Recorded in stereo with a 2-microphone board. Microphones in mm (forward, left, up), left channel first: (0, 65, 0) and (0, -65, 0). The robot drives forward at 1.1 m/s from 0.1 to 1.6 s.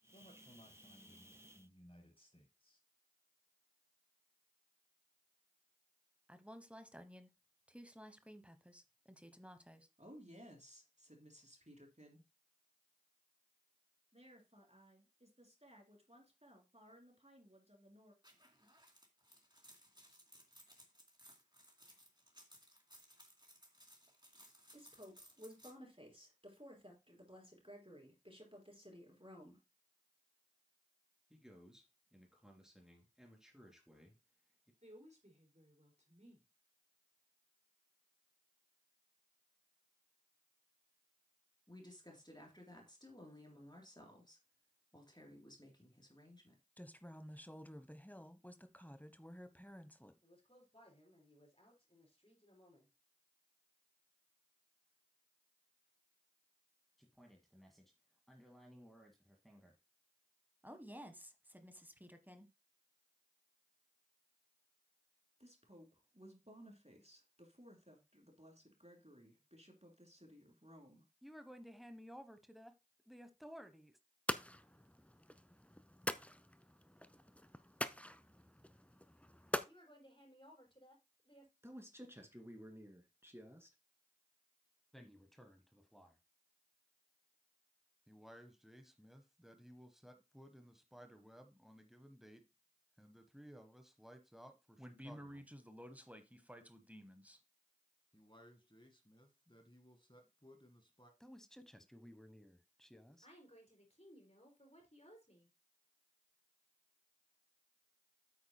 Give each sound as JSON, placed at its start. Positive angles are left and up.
{"t": 0.1, "sound": "a man speaking", "side_deg": 55, "distance_m": 5.0}
{"t": 6.3, "sound": "a woman speaking", "side_deg": -10, "distance_m": 1.0}
{"t": 10.0, "sound": "a woman speaking", "side_deg": -65, "distance_m": 3.0}
{"t": 14.1, "sound": "a woman speaking", "side_deg": -55, "distance_m": 3.0}
{"t": 18.2, "sound": "a zipper", "side_deg": -35, "distance_m": 2.5}
{"t": 24.7, "sound": "a woman speaking", "side_deg": -45, "distance_m": 4.5}
{"t": 31.3, "sound": "a man speaking", "side_deg": -5, "distance_m": 3.0}
{"t": 34.8, "sound": "a woman speaking", "side_deg": -60, "distance_m": 4.0}
{"t": 41.7, "sound": "a woman speaking", "side_deg": 35, "distance_m": 3.5}
{"t": 46.8, "sound": "a woman speaking", "side_deg": 10, "distance_m": 1.0}
{"t": 50.2, "sound": "a man speaking", "side_deg": 45, "distance_m": 4.5}
{"t": 57.0, "sound": "a man speaking", "side_deg": 0, "distance_m": 1.7}
{"t": 60.6, "sound": "a woman speaking", "side_deg": -15, "distance_m": 1.2}
{"t": 65.4, "sound": "a woman speaking", "side_deg": -55, "distance_m": 3.0}
{"t": 71.2, "sound": "a woman speaking", "side_deg": 0, "distance_m": 1.0}
{"t": 74.3, "sound": "hammering", "side_deg": 10, "distance_m": 0.5}
{"t": 79.7, "sound": "a woman speaking", "side_deg": 40, "distance_m": 6.0}
{"t": 81.6, "sound": "a man speaking", "side_deg": -20, "distance_m": 2.5}
{"t": 84.9, "sound": "a man speaking", "side_deg": 0, "distance_m": 1.3}
{"t": 88.1, "sound": "a man speaking", "side_deg": -5, "distance_m": 1.1}
{"t": 94.8, "sound": "a man speaking", "side_deg": -10, "distance_m": 1.2}
{"t": 98.1, "sound": "a man speaking", "side_deg": 40, "distance_m": 1.7}
{"t": 101.2, "sound": "a man speaking", "side_deg": 5, "distance_m": 1.1}
{"t": 103.2, "sound": "a woman speaking", "side_deg": 55, "distance_m": 4.5}